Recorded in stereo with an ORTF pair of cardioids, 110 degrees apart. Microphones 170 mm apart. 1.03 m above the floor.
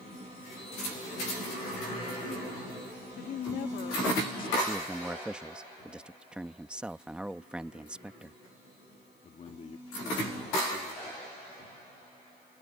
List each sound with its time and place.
3.2 s a woman speaking: 65° left
4.6 s a man speaking: 5° right
9.2 s a man speaking: 40° left